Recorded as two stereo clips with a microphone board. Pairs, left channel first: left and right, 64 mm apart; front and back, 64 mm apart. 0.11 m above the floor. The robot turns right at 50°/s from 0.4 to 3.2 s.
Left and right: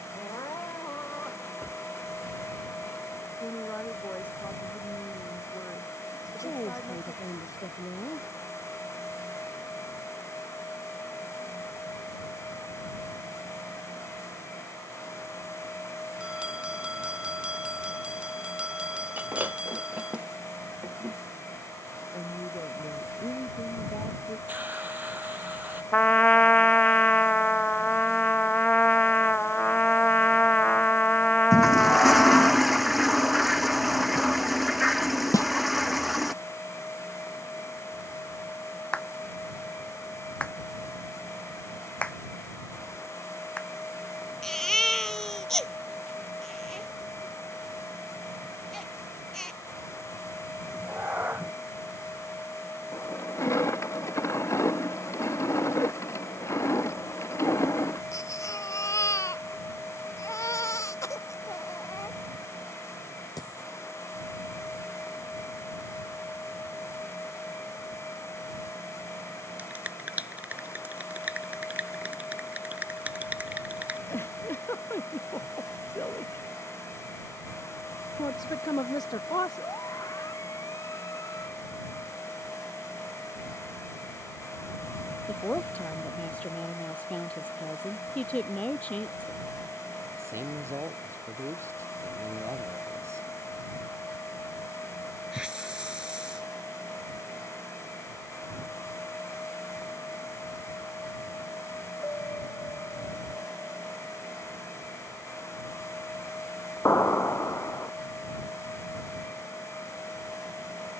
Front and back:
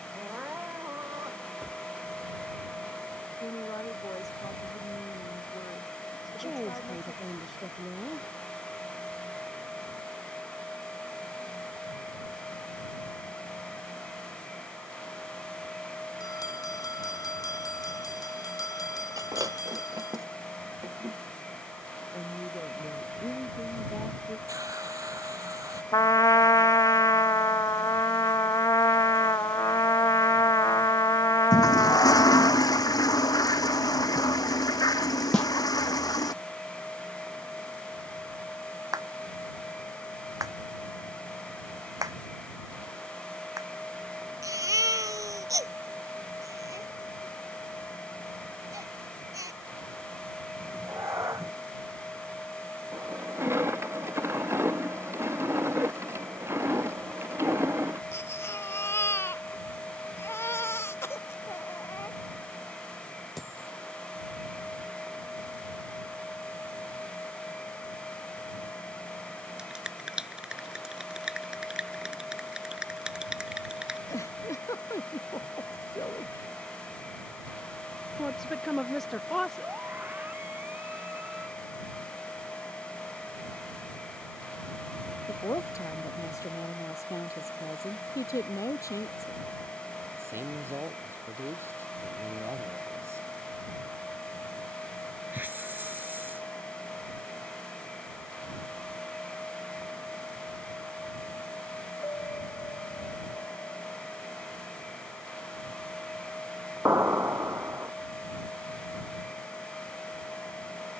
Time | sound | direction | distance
0.1 | crying | 110° left | ?
1.6 | a thud | 135° right | ?
3.4 | a woman speaking | 25° left | ?
6.1 | a woman speaking | 90° left | ?
16.2 | a bell | 15° right | ?
19.2 | breaking glass | 155° right | ?
22.1 | a woman speaking | 65° left | ?
24.5 | a hiss | 155° right | ?
25.9 | a trumpet | 20° left | ?
31.5 | a toilet flushing | 5° right | ?
35.3 | a snare drum | 70° left | ?
38.9 | a clap | 160° left | ?
44.4 | a baby crying | 170° left | ?
50.6 | a cat meowing | 150° right | ?
52.9 | crushing | 130° left | ?
58.1 | a baby crying | 50° left | ?
63.4 | a dropped coin | 90° left | ?
69.6 | a finger snap | 120° right | ?
74.1 | a giggle | 40° left | ?
78.2 | a woman speaking | 85° left | ?
79.6 | a scream | 120° left | ?
85.3 | a woman speaking | 25° left | ?
90.1 | a man speaking | 135° right | ?
95.3 | a hiss | 155° right | ?
102.0 | a piano | 40° left | ?
106.8 | an explosion | 135° left | ?